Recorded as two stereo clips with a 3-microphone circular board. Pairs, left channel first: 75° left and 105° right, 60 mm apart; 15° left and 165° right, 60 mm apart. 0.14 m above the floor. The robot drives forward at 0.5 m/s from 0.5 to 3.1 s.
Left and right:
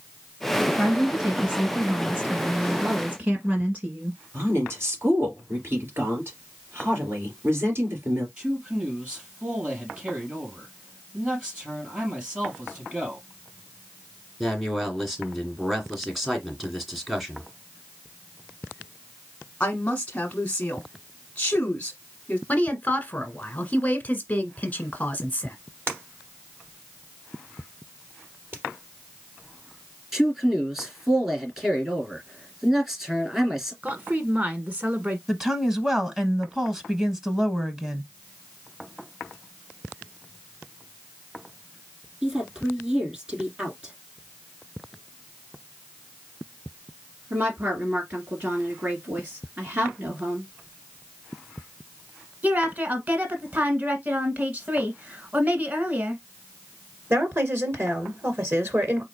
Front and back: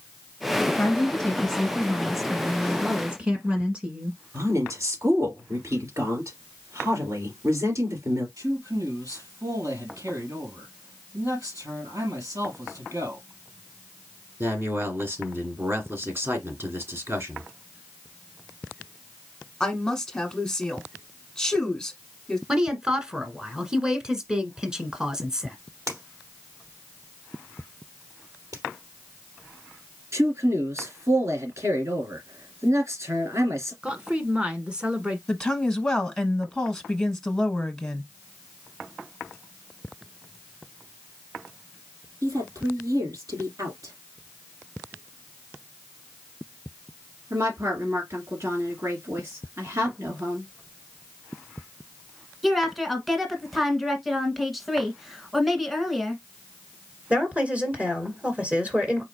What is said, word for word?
If I need to take you safely home this time, my brothers can't run into you. Run into school, repeated Gaunt, haughtily, resenting the familiar. Two canoes full they had carried over. The next turn I myself was to go. Samuel listened in breathless excitement to this discussion. I must have Lucille. Choose. Here's when he had thought for a while, he waved his big pinching claws and said, Two canoes full they had carried over. The next turn I myself... Gottfried mind the celebrate... The tongue is well, and the pulse begins to lower again. He's had three years to be out. For my part, remarked Uncle John in a grave voice, I have no home. Hereafter, I'll get up at the time directed on page three, or maybe earlier. There are places in town, offices, where in...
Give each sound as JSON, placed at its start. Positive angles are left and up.
{"t": 0.8, "sound": "a woman speaking", "azimuth_deg": -40, "distance_m": 1.8}
{"t": 4.3, "sound": "a woman speaking", "azimuth_deg": -150, "distance_m": 3.0}
{"t": 8.4, "sound": "a man speaking", "azimuth_deg": -175, "distance_m": 4.0}
{"t": 14.4, "sound": "a man speaking", "azimuth_deg": 170, "distance_m": 2.5}
{"t": 19.6, "sound": "a woman speaking", "azimuth_deg": 80, "distance_m": 1.1}
{"t": 22.5, "sound": "a woman speaking", "azimuth_deg": 120, "distance_m": 1.3}
{"t": 25.9, "sound": "a finger snap", "azimuth_deg": -155, "distance_m": 3.5}
{"t": 30.1, "sound": "a man speaking", "azimuth_deg": 175, "distance_m": 3.0}
{"t": 33.8, "sound": "a woman speaking", "azimuth_deg": -120, "distance_m": 1.1}
{"t": 35.3, "sound": "a woman speaking", "azimuth_deg": -50, "distance_m": 1.0}
{"t": 42.2, "sound": "a woman speaking", "azimuth_deg": 180, "distance_m": 3.5}
{"t": 47.3, "sound": "a woman speaking", "azimuth_deg": -155, "distance_m": 2.0}
{"t": 52.4, "sound": "a woman speaking", "azimuth_deg": -80, "distance_m": 1.3}
{"t": 57.1, "sound": "a woman speaking", "azimuth_deg": -110, "distance_m": 2.0}